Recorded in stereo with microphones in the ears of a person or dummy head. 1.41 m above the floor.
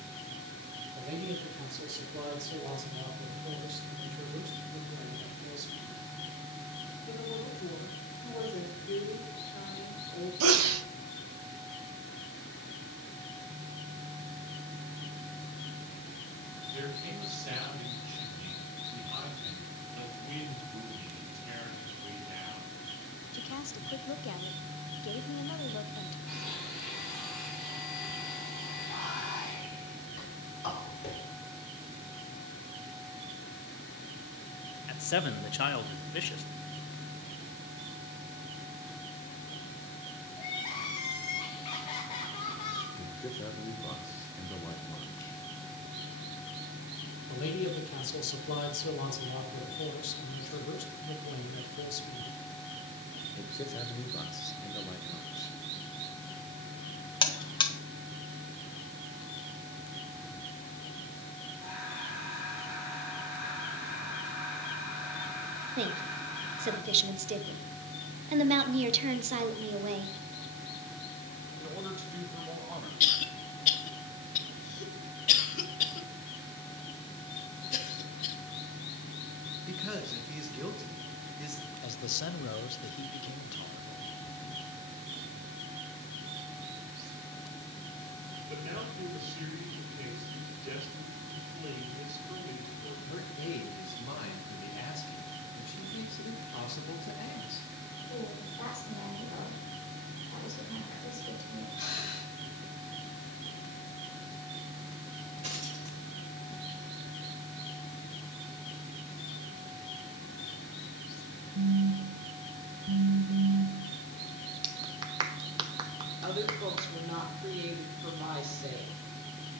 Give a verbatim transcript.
The lady of the council supplied Sir Launcelot with a horse, and they traversed the plain of Hellespont. To the little dwarf, who was a big, shining, old man, there came a sound in the chimney behind him, like wind booming and tearing its way down. To cast a quick look at it, he gave me another look and... At seven, the child is vicious. The Fifth Avenue Bus and the Light March. The lady of the castle supplied Sir Launcelot with a horse, and they traversed the plain at full speed. The Fifth Avenue Bus and the Light March. Thank you, said the fisherman stiffly, and the mountaineer turned silently away. In order to do her more honor. Because if he is guilty, his... As the sun rose, the heat became intolerable. But now came a series of cases destined to flame his spermidatory. Her aid is mine for the asking, but she makes it impossible to ask. Oh, if that's the man you love, that is what my heart whispered to it. Other books were not created for my sake.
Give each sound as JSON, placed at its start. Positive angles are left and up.
{"t": 0.9, "sound": "a man speaking", "side_deg": -60, "distance_m": 6.5}
{"t": 7.1, "sound": "a woman speaking", "side_deg": 50, "distance_m": 4.0}
{"t": 10.4, "sound": "a sneeze", "side_deg": -85, "distance_m": 0.8}
{"t": 16.7, "sound": "a man speaking", "side_deg": -55, "distance_m": 4.5}
{"t": 23.3, "sound": "a woman speaking", "side_deg": 75, "distance_m": 0.5}
{"t": 26.3, "sound": "a blender", "side_deg": 0, "distance_m": 4.0}
{"t": 28.9, "sound": "whispering", "side_deg": 45, "distance_m": 5.5}
{"t": 34.9, "sound": "a man speaking", "side_deg": 55, "distance_m": 0.6}
{"t": 40.4, "sound": "crying", "side_deg": 30, "distance_m": 1.2}
{"t": 43.0, "sound": "a man speaking", "side_deg": 20, "distance_m": 0.9}
{"t": 47.3, "sound": "a man speaking", "side_deg": 90, "distance_m": 1.8}
{"t": 53.4, "sound": "a man speaking", "side_deg": 20, "distance_m": 0.8}
{"t": 57.2, "sound": "a buzzer", "side_deg": 25, "distance_m": 0.6}
{"t": 61.6, "sound": "breathing", "side_deg": 55, "distance_m": 6.0}
{"t": 65.8, "sound": "a woman speaking", "side_deg": -35, "distance_m": 0.7}
{"t": 71.6, "sound": "a man speaking", "side_deg": -15, "distance_m": 0.8}
{"t": 73.0, "sound": "a cough", "side_deg": 45, "distance_m": 1.3}
{"t": 79.7, "sound": "a man speaking", "side_deg": -5, "distance_m": 1.5}
{"t": 81.8, "sound": "a man speaking", "side_deg": 70, "distance_m": 0.5}
{"t": 88.5, "sound": "a man speaking", "side_deg": -40, "distance_m": 5.5}
{"t": 93.1, "sound": "a man speaking", "side_deg": 80, "distance_m": 1.4}
{"t": 98.1, "sound": "a woman speaking", "side_deg": 40, "distance_m": 5.0}
{"t": 101.8, "sound": "breathing", "side_deg": 45, "distance_m": 3.0}
{"t": 105.4, "sound": "a dropped coin", "side_deg": -35, "distance_m": 2.5}
{"t": 111.5, "sound": "a phone buzzing", "side_deg": -85, "distance_m": 0.6}
{"t": 114.6, "sound": "a clap", "side_deg": -25, "distance_m": 0.9}
{"t": 116.2, "sound": "a woman speaking", "side_deg": -40, "distance_m": 4.5}